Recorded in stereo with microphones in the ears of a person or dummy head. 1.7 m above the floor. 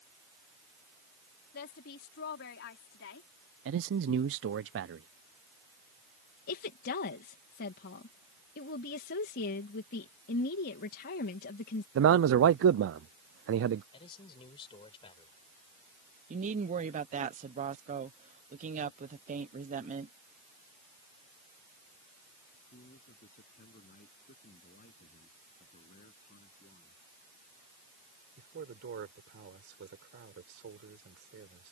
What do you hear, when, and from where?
1.5 s a woman speaking: 55° left (ahead or behind); by 3.3 s 70° left (ahead or behind)
3.6 s a man speaking: 70° right (ahead or behind)
6.5 s a woman speaking: 60° left (ahead or behind)
11.9 s a man speaking: 80° right
13.9 s a man speaking: 30° left (ahead or behind)
16.3 s a woman speaking: 45° right (ahead or behind)
22.5 s a man speaking: 50° left (ahead or behind)
28.4 s a man speaking: 55° right (ahead or behind)